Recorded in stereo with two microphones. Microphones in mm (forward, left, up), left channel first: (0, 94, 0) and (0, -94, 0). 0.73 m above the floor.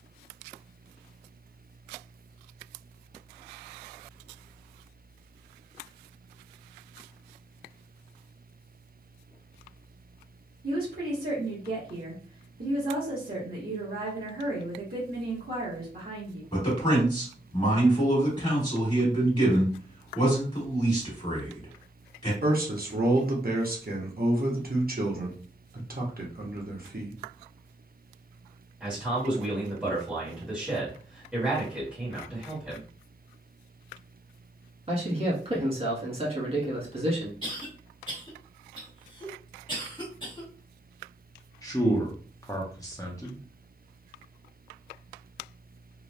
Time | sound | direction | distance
10.6 | a woman speaking | 55° right (ahead or behind) | 1.0 m
16.5 | a man speaking | 30° left (ahead or behind) | 1.4 m
22.4 | a man speaking | 55° right (ahead or behind) | 0.8 m
28.8 | a man speaking | 5° right (ahead or behind) | 1.3 m
34.9 | a man speaking | 30° right (ahead or behind) | 1.4 m
37.4 | a cough | 25° left (ahead or behind) | 1.7 m
41.6 | a man speaking | 20° left (ahead or behind) | 0.6 m